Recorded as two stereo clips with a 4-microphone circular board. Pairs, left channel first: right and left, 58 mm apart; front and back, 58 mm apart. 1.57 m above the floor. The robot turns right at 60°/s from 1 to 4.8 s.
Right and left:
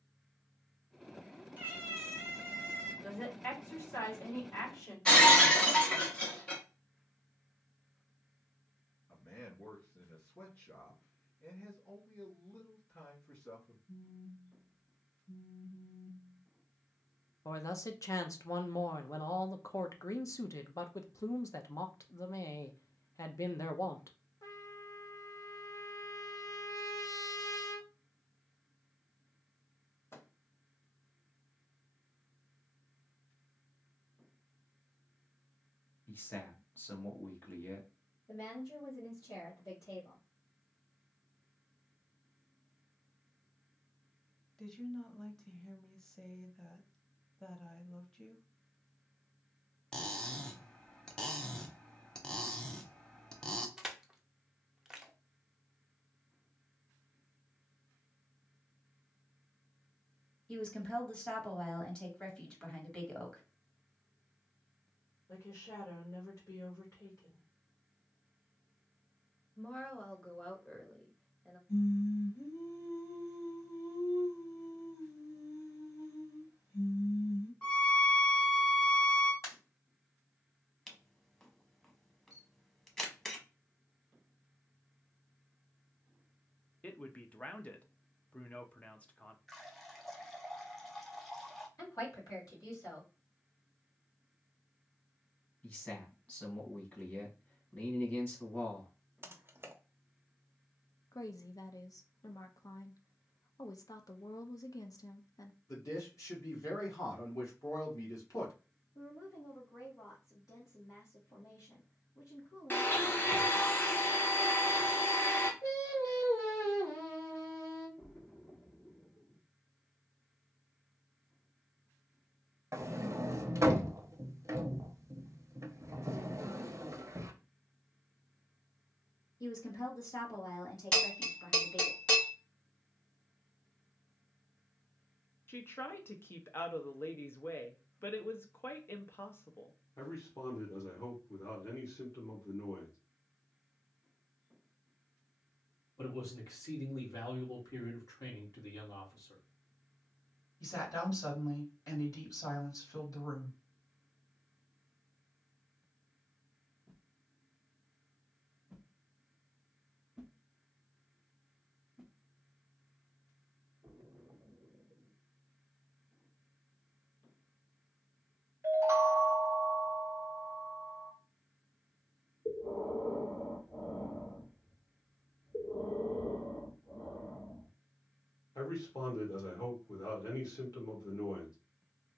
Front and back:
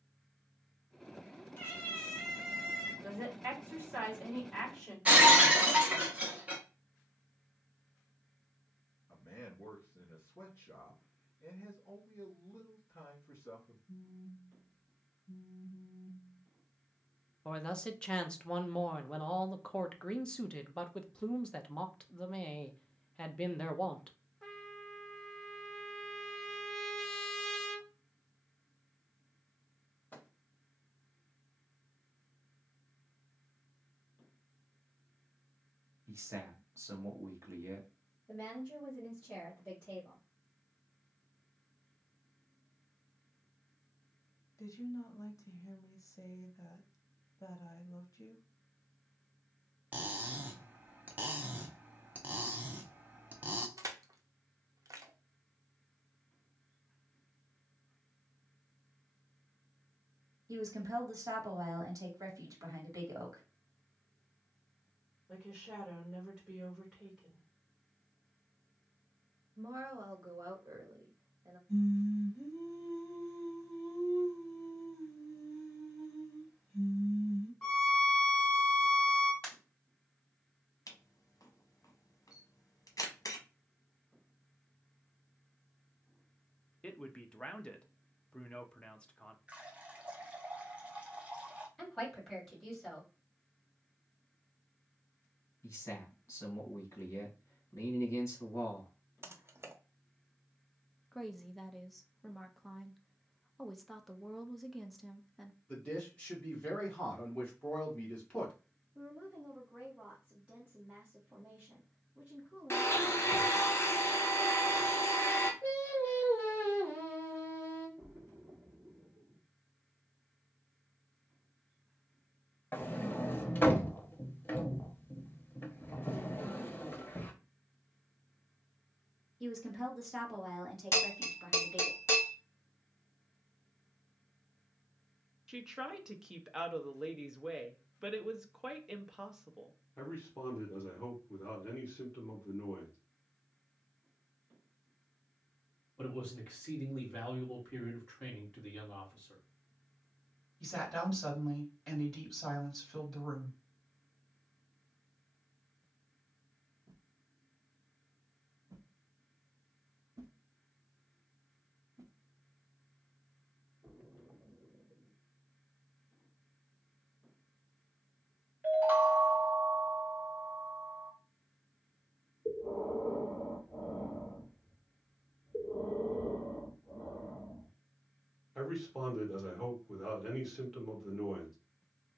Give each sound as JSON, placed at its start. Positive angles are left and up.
{"t": 1.6, "sound": "a cat meowing", "azimuth_deg": 40, "distance_m": 1.4}
{"t": 3.0, "sound": "a woman speaking", "azimuth_deg": 175, "distance_m": 2.5}
{"t": 5.0, "sound": "breaking glass", "azimuth_deg": -145, "distance_m": 1.0}
{"t": 9.1, "sound": "a man speaking", "azimuth_deg": -35, "distance_m": 1.9}
{"t": 13.9, "sound": "a phone buzzing", "azimuth_deg": -35, "distance_m": 2.0}
{"t": 17.4, "sound": "a man speaking", "azimuth_deg": -75, "distance_m": 0.5}
{"t": 24.4, "sound": "a trumpet", "azimuth_deg": -80, "distance_m": 0.6}
{"t": 30.1, "sound": "a microwave", "azimuth_deg": -55, "distance_m": 0.7}
{"t": 36.1, "sound": "a man speaking", "azimuth_deg": -145, "distance_m": 0.9}
{"t": 38.3, "sound": "a woman speaking", "azimuth_deg": -70, "distance_m": 1.4}
{"t": 44.6, "sound": "a woman speaking", "azimuth_deg": -10, "distance_m": 0.8}
{"t": 49.9, "sound": "cutlery clinking", "azimuth_deg": -160, "distance_m": 0.7}
{"t": 53.8, "sound": "crushing", "azimuth_deg": 170, "distance_m": 0.6}
{"t": 60.5, "sound": "a woman speaking", "azimuth_deg": -165, "distance_m": 1.3}
{"t": 65.3, "sound": "a woman speaking", "azimuth_deg": -95, "distance_m": 1.6}
{"t": 69.6, "sound": "a woman speaking", "azimuth_deg": -165, "distance_m": 1.0}
{"t": 71.7, "sound": "singing", "azimuth_deg": -90, "distance_m": 2.0}
{"t": 77.6, "sound": "a violin", "azimuth_deg": -55, "distance_m": 0.8}
{"t": 79.4, "sound": "a pop", "azimuth_deg": -80, "distance_m": 2.5}
{"t": 80.9, "sound": "a camera shutter", "azimuth_deg": -10, "distance_m": 0.9}
{"t": 86.8, "sound": "a man speaking", "azimuth_deg": -50, "distance_m": 0.5}
{"t": 89.5, "sound": "a running tap", "azimuth_deg": -175, "distance_m": 0.7}
{"t": 91.8, "sound": "a woman speaking", "azimuth_deg": -85, "distance_m": 2.0}
{"t": 95.6, "sound": "a man speaking", "azimuth_deg": -30, "distance_m": 1.6}
{"t": 99.2, "sound": "typing on a keyboard", "azimuth_deg": 140, "distance_m": 0.6}
{"t": 101.1, "sound": "a woman speaking", "azimuth_deg": -90, "distance_m": 0.6}
{"t": 105.7, "sound": "a man speaking", "azimuth_deg": -70, "distance_m": 1.6}
{"t": 109.0, "sound": "a woman speaking", "azimuth_deg": -105, "distance_m": 1.2}
{"t": 112.7, "sound": "a blender", "azimuth_deg": -40, "distance_m": 0.7}
{"t": 115.6, "sound": "singing", "azimuth_deg": -60, "distance_m": 1.9}
{"t": 118.0, "sound": "a splash", "azimuth_deg": -130, "distance_m": 1.4}
{"t": 122.7, "sound": "a sliding door", "azimuth_deg": 55, "distance_m": 0.5}
{"t": 129.4, "sound": "a woman speaking", "azimuth_deg": -90, "distance_m": 1.3}
{"t": 130.9, "sound": "a bell", "azimuth_deg": -25, "distance_m": 1.4}
{"t": 135.5, "sound": "a woman speaking", "azimuth_deg": -105, "distance_m": 0.6}
{"t": 140.0, "sound": "a man speaking", "azimuth_deg": -55, "distance_m": 1.2}
{"t": 146.0, "sound": "a man speaking", "azimuth_deg": -70, "distance_m": 1.8}
{"t": 150.6, "sound": "a woman speaking", "azimuth_deg": -80, "distance_m": 2.5}
{"t": 156.9, "sound": "a whoosh", "azimuth_deg": 170, "distance_m": 0.5}
{"t": 163.8, "sound": "a splash", "azimuth_deg": 120, "distance_m": 0.6}
{"t": 168.6, "sound": "a chime", "azimuth_deg": 130, "distance_m": 0.6}
{"t": 172.4, "sound": "breathing", "azimuth_deg": -75, "distance_m": 2.5}
{"t": 178.6, "sound": "a man speaking", "azimuth_deg": -90, "distance_m": 1.7}